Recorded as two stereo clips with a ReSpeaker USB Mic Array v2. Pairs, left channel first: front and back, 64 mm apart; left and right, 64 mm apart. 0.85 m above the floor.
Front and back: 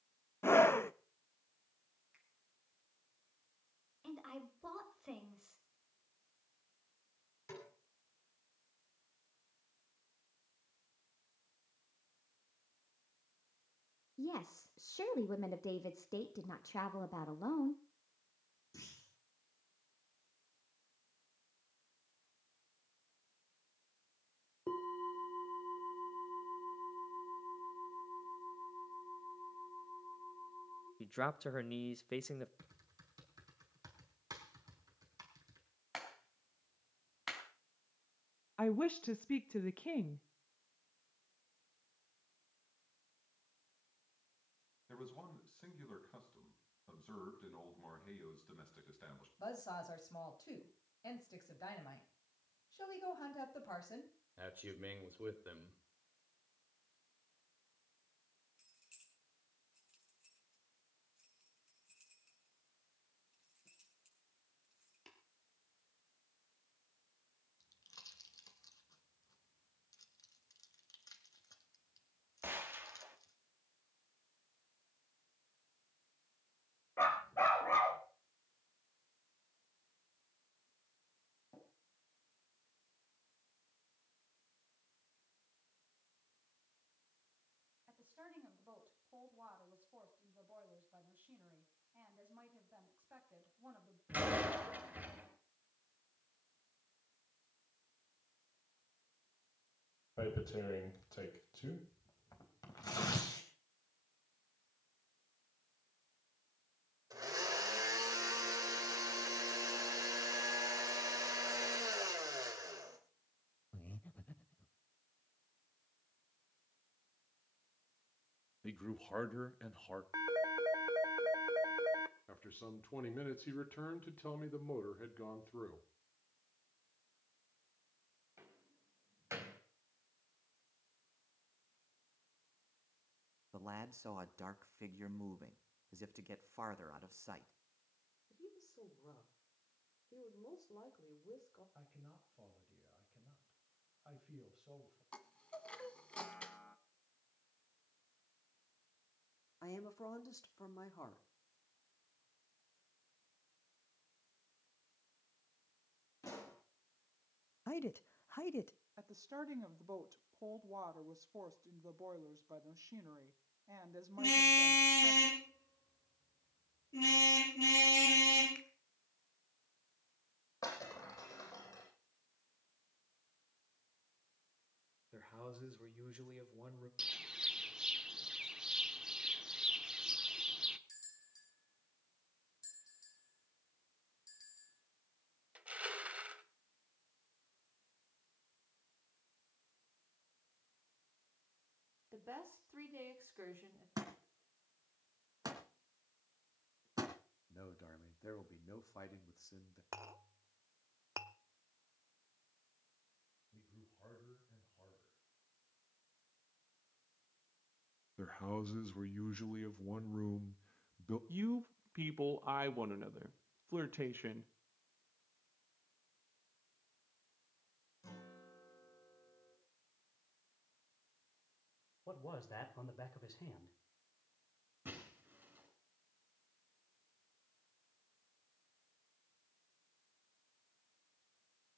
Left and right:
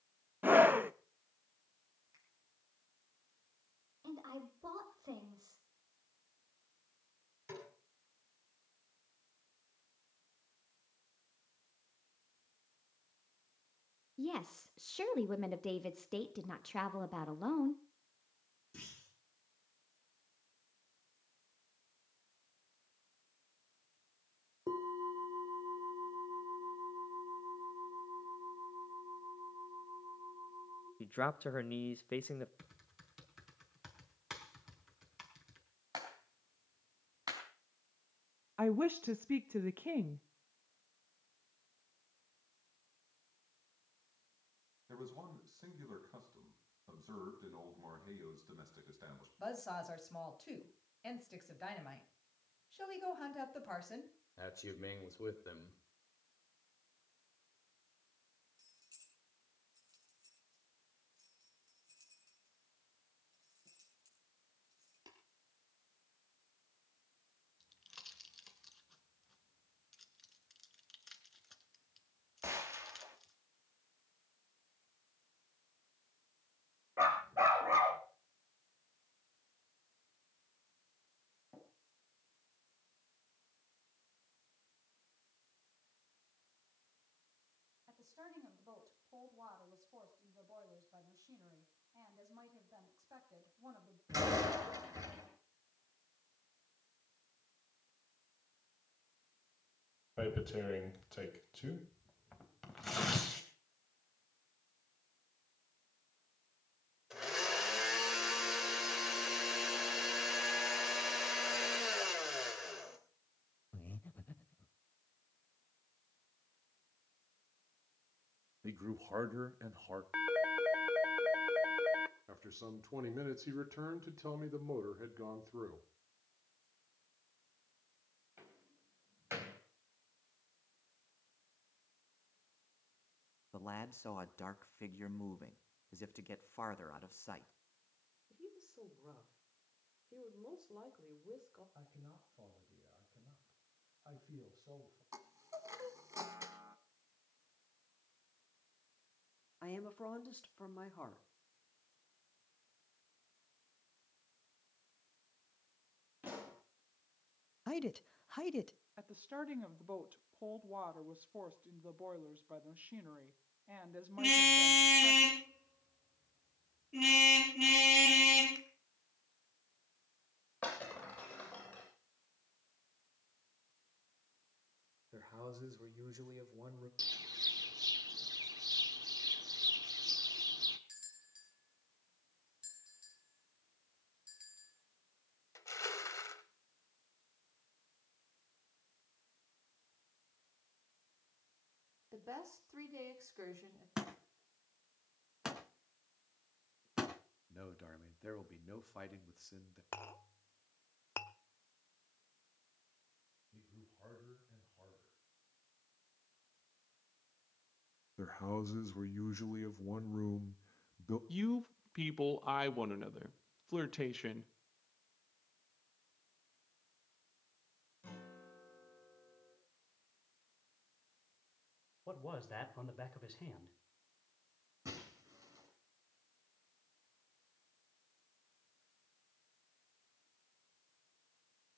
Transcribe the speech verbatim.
And I bought things. Yes, surely women of David's state did not travel about alone. She dropped to her knees, facing the I wish to speak to the king. There was one singular custom observed in old Marheyo's domestic establishment. Buzzsaws are small too, and sticks of dynamite. Shall we go hunt up the parson? Have Chiu Ming was with them. At the starting of the boat, cold water was forced into the boilers by the machinery, and, as might have been expected, one of the Paper tearing, take two. They grew harder and harder. After some twenty minutes, he returned to tell me the motor had gone through. The lad saw a dark figure moving, as if to get farther out of sight. If he was so rough, he would most likely whisk off. I cannot, Father dear, I cannot. I feel so... I am a Frondist from my heart. Hide it! Hide it! At the starting of the boat, cold water was forced into the boilers by the machinery, and as might have been Their houses were usually of one room. The best three-day excursion. No, darling, there will be no fighting with Sinbad. They grew harder and harder. Their houses were usually of one room, built... You people eye one another. Flirtation. What was that on the back of his hand?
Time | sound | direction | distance
0.4 | a scream | 35° right | 0.7 m
2.1 | a finger snap | 105° right | 6.5 m
4.0 | a woman speaking | 95° right | 4 m
7.5 | a snare drum | 40° right | 8.5 m
14.2 | a woman speaking | 5° left | 1.0 m
18.7 | a clunk | 15° left | 8 m
24.7 | a bell | 70° right | 4 m
31.0 | a man speaking | 70° left | 0.6 m
32.6 | typing on a keyboard | 175° right | 4 m
35.9 | a clap | 90° right | 4.5 m
38.6 | a woman speaking | 55° right | 0.6 m
44.9 | a man speaking | 70° right | 6 m
49.4 | a woman speaking | 5° left | 4.5 m
54.4 | a man speaking | 125° left | 2.5 m
58.6 | keys jangling | 100° right | 6.5 m
65.1 | tapping | 85° right | 3.5 m
67.6 | a pop | 5° left | 1.8 m
72.4 | a gunshot | 130° right | 1.8 m
77.0 | a dog barking | 50° right | 3.5 m
81.5 | tapping | 5° right | 7 m
87.9 | a woman speaking | 115° right | 4.5 m
94.1 | a door slam | 115° right | 8 m
100.2 | tearing paper | 5° left | 4 m
107.1 | a blender | 175° right | 3 m
113.7 | breathing | 45° left | 0.7 m
118.6 | a man speaking | 75° right | 1.2 m
120.1 | a phone ringing | 165° right | 0.9 m
122.3 | a man speaking | 60° right | 2.5 m
128.4 | a door slam | 140° right | 3.5 m
133.5 | a man speaking | 140° left | 1.0 m
138.3 | a woman speaking | 10° right | 3.5 m
141.8 | a man speaking | 100° right | 6 m
145.1 | a chime | 70° right | 1.2 m
149.6 | a woman speaking | 25° left | 1.7 m
156.2 | a pop | 30° right | 9.5 m
157.7 | a man speaking | 10° left | 0.5 m
159.0 | a woman speaking | 155° right | 1.3 m
164.2 | a car horn | 5° right | 9.5 m
168.6 | a finger snap | 75° right | 1.9 m
170.6 | breaking glass | 20° left | 8.5 m
175.1 | a man speaking | 110° right | 3 m
177.0 | a bird | 100° right | 0.9 m
180.9 | a bell | 15° right | 7 m
185.6 | crushing | 115° left | 1.0 m
192.1 | a woman speaking | 130° right | 3 m
194.0 | a thud | 170° right | 3 m
197.5 | a man speaking | straight ahead | 1.8 m
199.9 | a clink | 140° left | 0.7 m
203.5 | a man speaking | 10° right | 5.5 m
208.2 | a man speaking | 65° left | 0.9 m
211.3 | a man speaking | 170° right | 0.9 m
218.0 | a guitar | 20° left | 7 m
222.1 | a man speaking | 20° left | 3.5 m
224.8 | breaking glass | 125° right | 7 m